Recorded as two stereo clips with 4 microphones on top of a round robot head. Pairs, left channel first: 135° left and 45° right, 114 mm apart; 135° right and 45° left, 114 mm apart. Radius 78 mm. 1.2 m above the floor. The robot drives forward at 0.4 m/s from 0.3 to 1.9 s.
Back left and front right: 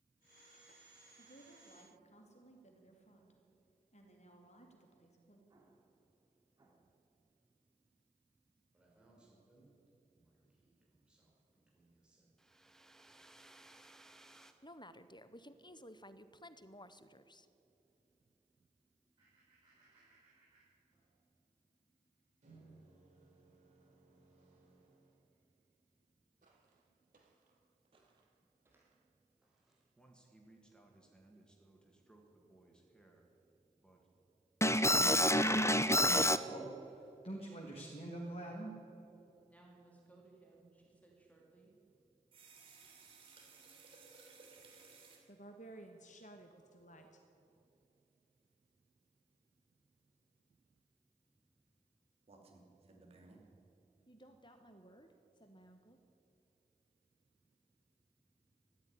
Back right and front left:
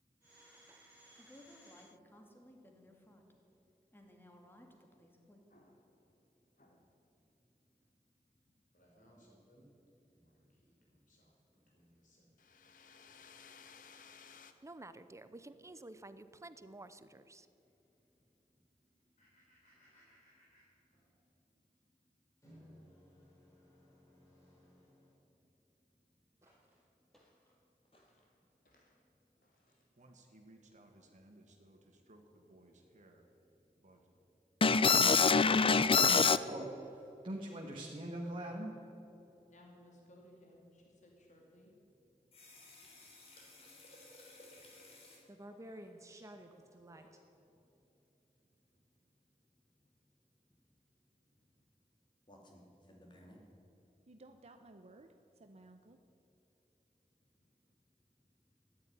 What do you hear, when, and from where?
1.2 s a woman speaking: 150° left, 2.5 m; by 5.4 s 155° left, 2.5 m
5.5 s an explosion: 110° right, 2 m
8.7 s a man speaking: 130° right, 5.5 m
12.4 s a hair dryer: 140° right, 0.8 m
14.6 s a woman speaking: 100° left, 0.7 m
19.2 s laughter: 100° right, 5 m
22.4 s a microwave: 65° right, 5 m
26.4 s footsteps: 20° right, 2.5 m; by 29.9 s 135° right, 4 m
30.0 s a man speaking: 50° left, 1.7 m
34.6 s an alarm: 165° right, 0.6 m
36.5 s a man speaking: 95° left, 1.7 m
39.5 s a woman speaking: 150° right, 2.5 m
42.3 s a running tap: 90° right, 3 m
45.3 s a woman speaking: 110° left, 1.0 m
52.3 s a man speaking: 80° right, 3 m
54.1 s a woman speaking: 80° left, 0.8 m